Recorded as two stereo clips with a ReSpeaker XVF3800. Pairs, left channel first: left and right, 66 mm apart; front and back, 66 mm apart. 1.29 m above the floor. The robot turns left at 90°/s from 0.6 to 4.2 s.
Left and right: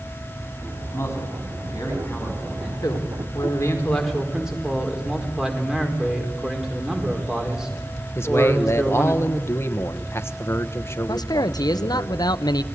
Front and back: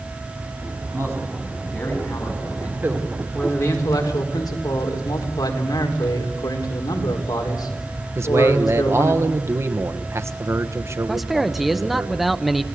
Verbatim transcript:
Multiple. Very powerful. Two, whether the intellectual principle is multiplied numerically according to the number of bodies. His way led all in the dewy morn, past the verge of Sherwood. Prosperity is not without many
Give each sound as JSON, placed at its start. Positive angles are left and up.
{"t": 0.9, "sound": "a man speaking", "azimuth_deg": 150, "distance_m": 9.5}
{"t": 2.8, "sound": "a man speaking", "azimuth_deg": 115, "distance_m": 4.5}
{"t": 8.2, "sound": "a man speaking", "azimuth_deg": 135, "distance_m": 1.3}
{"t": 11.1, "sound": "a man speaking", "azimuth_deg": 90, "distance_m": 0.7}